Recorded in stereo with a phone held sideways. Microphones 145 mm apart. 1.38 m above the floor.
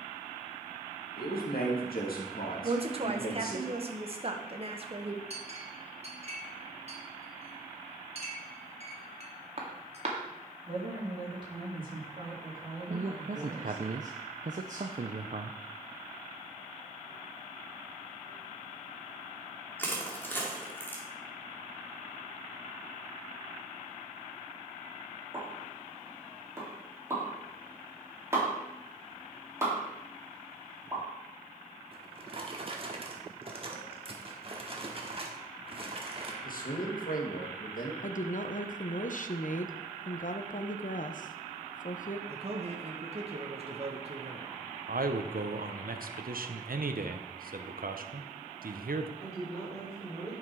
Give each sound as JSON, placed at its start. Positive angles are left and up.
{"t": 1.2, "sound": "a man speaking", "side_deg": 80, "distance_m": 2.5}
{"t": 2.6, "sound": "a woman speaking", "side_deg": -40, "distance_m": 1.2}
{"t": 5.3, "sound": "a clink", "side_deg": -45, "distance_m": 1.8}
{"t": 10.7, "sound": "a woman speaking", "side_deg": -35, "distance_m": 3.5}
{"t": 12.9, "sound": "a man speaking", "side_deg": -55, "distance_m": 0.6}
{"t": 19.8, "sound": "crushing", "side_deg": 15, "distance_m": 2.0}
{"t": 25.3, "sound": "a pop", "side_deg": -15, "distance_m": 3.0}
{"t": 31.9, "sound": "a drawer", "side_deg": -40, "distance_m": 1.3}
{"t": 36.5, "sound": "a man speaking", "side_deg": 65, "distance_m": 1.7}
{"t": 38.0, "sound": "a woman speaking", "side_deg": 60, "distance_m": 0.7}
{"t": 42.3, "sound": "a man speaking", "side_deg": -45, "distance_m": 1.1}
{"t": 44.9, "sound": "a man speaking", "side_deg": -75, "distance_m": 0.8}
{"t": 49.2, "sound": "a woman speaking", "side_deg": 25, "distance_m": 4.0}